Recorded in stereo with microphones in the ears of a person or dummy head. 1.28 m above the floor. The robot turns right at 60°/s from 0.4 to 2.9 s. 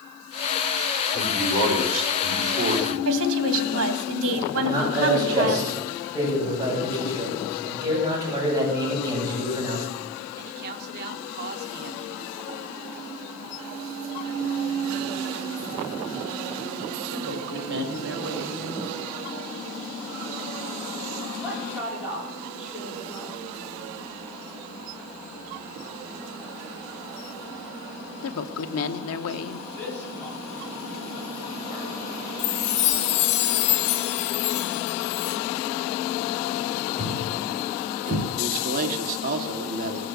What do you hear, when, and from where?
1.1 s a man speaking: 145° right, 5 m; by 3.0 s 40° right, 5 m
3.0 s a woman speaking: 75° right (ahead or behind), 2.5 m
4.6 s a man speaking: 20° right (ahead or behind), 7.5 m
10.3 s a man speaking: 55° right (ahead or behind), 1.4 m
17.1 s a woman speaking: 65° right (ahead or behind), 4 m
21.4 s a woman speaking: 5° right (ahead or behind), 4.5 m
28.2 s a woman speaking: 75° left (ahead or behind), 1.1 m
29.7 s a man speaking: 10° left (ahead or behind), 9 m
32.4 s a chime: 60° left (ahead or behind), 1.8 m
37.0 s a thud: 45° right (ahead or behind), 1.6 m
38.4 s a man speaking: 45° right (ahead or behind), 1.0 m